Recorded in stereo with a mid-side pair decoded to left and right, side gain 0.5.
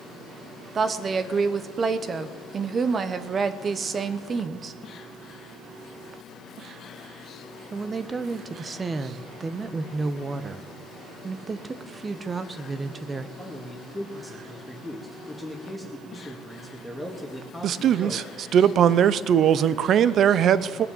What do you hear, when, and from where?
0.8 s a woman speaking: 40° right, 1.2 m
7.7 s a woman speaking: 30° right, 1.0 m
13.4 s a man speaking: 5° right, 2 m
17.6 s a man speaking: 60° right, 0.6 m